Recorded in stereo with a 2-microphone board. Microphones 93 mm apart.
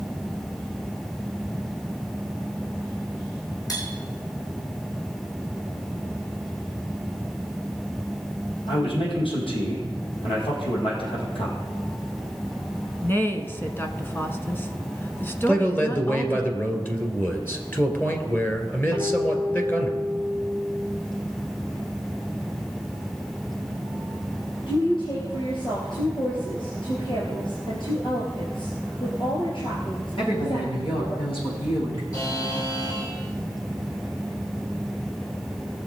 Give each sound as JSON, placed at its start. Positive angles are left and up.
{"t": 3.7, "sound": "cutlery clinking", "side_deg": 40, "distance_m": 3.5}
{"t": 8.7, "sound": "a man speaking", "side_deg": 75, "distance_m": 5.5}
{"t": 13.0, "sound": "a woman speaking", "side_deg": 25, "distance_m": 1.2}
{"t": 15.5, "sound": "a man speaking", "side_deg": 25, "distance_m": 2.0}
{"t": 18.9, "sound": "a guitar", "side_deg": 45, "distance_m": 4.5}
{"t": 24.7, "sound": "a woman speaking", "side_deg": 60, "distance_m": 2.5}
{"t": 30.2, "sound": "a woman speaking", "side_deg": 75, "distance_m": 7.5}
{"t": 32.1, "sound": "a buzzer", "side_deg": 40, "distance_m": 5.5}